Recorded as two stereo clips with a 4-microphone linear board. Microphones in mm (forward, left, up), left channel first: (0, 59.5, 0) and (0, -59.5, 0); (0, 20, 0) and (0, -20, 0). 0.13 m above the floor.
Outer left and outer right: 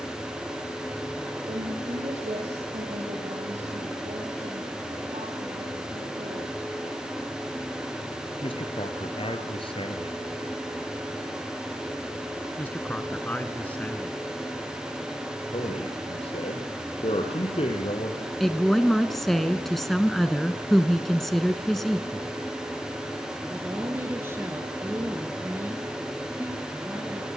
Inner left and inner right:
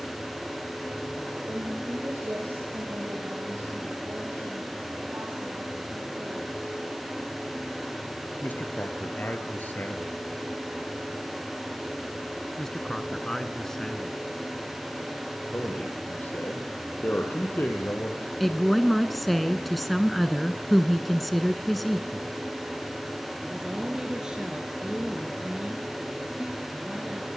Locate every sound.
1.5 s a woman speaking: 60° right (ahead or behind), 4 m; by 6.7 s 80° right, 7 m
8.4 s a man speaking: 50° left (ahead or behind), 2 m
12.6 s a man speaking: 15° left (ahead or behind), 1.1 m
15.5 s a man speaking: 55° left (ahead or behind), 4.5 m
18.4 s a woman speaking: centre (ahead or behind), 1.0 m
23.4 s a woman speaking: 20° right (ahead or behind), 2.5 m